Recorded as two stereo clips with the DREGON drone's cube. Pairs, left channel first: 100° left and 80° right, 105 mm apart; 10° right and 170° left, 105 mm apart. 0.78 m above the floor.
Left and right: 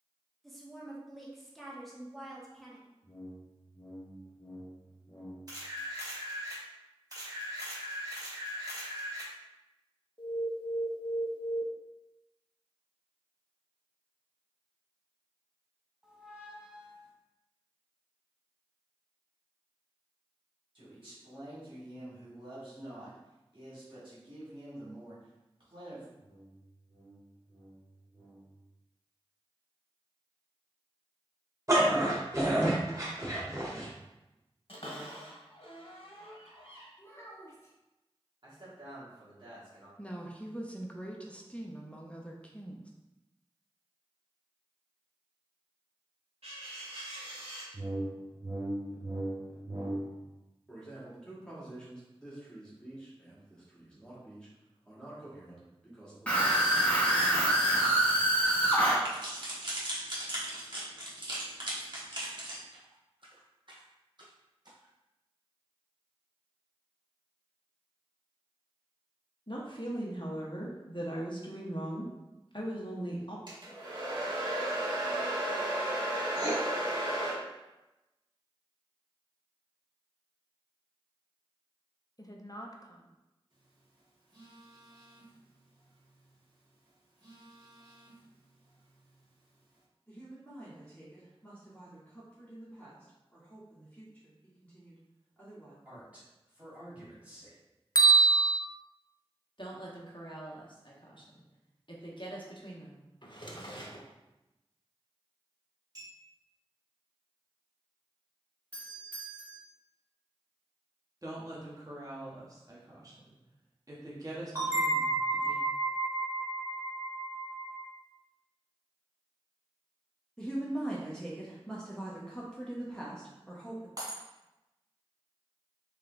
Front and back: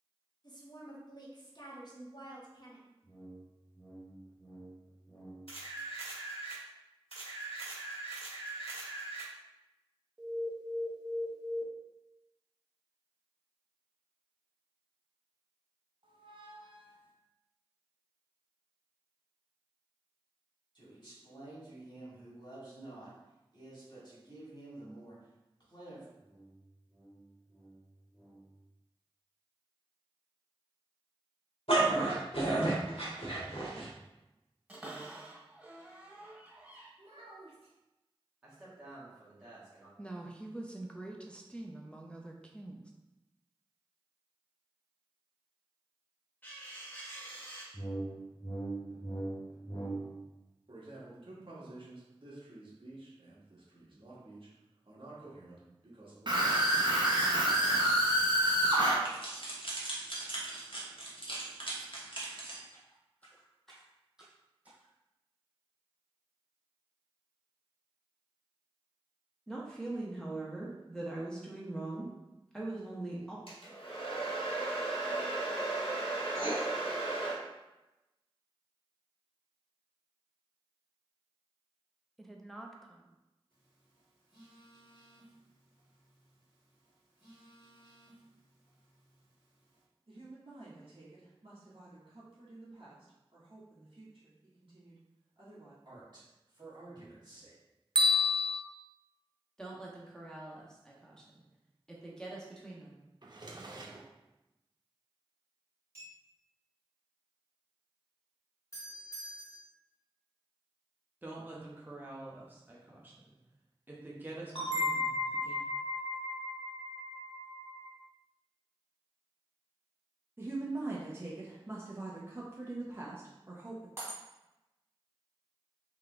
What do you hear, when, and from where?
0.4 s a woman speaking: 10° left, 1.0 m
3.0 s a whoosh: 50° left, 1.0 m
5.5 s a camera shutter: 30° right, 1.9 m
10.2 s an alarm: 90° left, 0.6 m
16.0 s a squeak: 160° right, 0.7 m
20.8 s a man speaking: 50° right, 1.9 m
26.2 s a whoosh: 110° right, 2 m
31.7 s a dog barking: 20° right, 1.1 m
34.7 s a cupboard door: 95° left, 1.2 m
37.0 s a child speaking: 160° left, 1.5 m
38.4 s a man speaking: 110° right, 1.6 m
40.0 s a woman speaking: 50° left, 0.5 m
46.4 s cutlery clinking: 80° right, 1.4 m
47.7 s a whoosh: 45° right, 0.7 m
50.7 s a man speaking: straight behind, 1.4 m
56.3 s a scream: 170° left, 0.5 m
59.0 s keys jangling: 40° right, 1.1 m
62.7 s footsteps: 70° right, 1.3 m; by 64.9 s 120° right, 1.7 m
69.5 s a woman speaking: 70° left, 0.7 m
73.5 s a hair dryer: 35° right, 1.2 m
76.3 s writing: 25° right, 2 m
82.2 s a woman speaking: 75° left, 0.5 m
83.5 s a phone buzzing: 40° right, 1.6 m
90.1 s a woman speaking: 175° left, 2 m
95.8 s a man speaking: 155° right, 2 m
98.0 s a bell: 150° left, 0.5 m
99.6 s a woman speaking: 70° left, 1.0 m
103.2 s a drawer: 135° left, 0.6 m
106.0 s a clink: 125° right, 2 m
108.7 s a doorbell: 30° left, 1.2 m
111.2 s a woman speaking: 120° right, 0.8 m
114.5 s a bell: 20° right, 2 m
120.4 s a woman speaking: 170° left, 0.7 m
124.0 s breaking glass: 130° right, 1.5 m